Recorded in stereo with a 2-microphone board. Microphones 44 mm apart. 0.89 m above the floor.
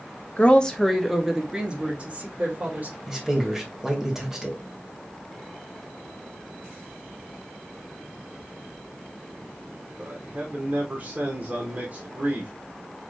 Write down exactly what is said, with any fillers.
Girls hurried over the greensward to seek their father's. His fingers lightly touched it. But heaven never sends unmixed grief.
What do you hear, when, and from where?
0.4 s a woman speaking: 35° left (ahead or behind), 0.9 m; by 3.0 s 40° right (ahead or behind), 2.5 m
3.1 s a man speaking: 10° right (ahead or behind), 1.8 m
10.0 s a man speaking: 40° right (ahead or behind), 1.2 m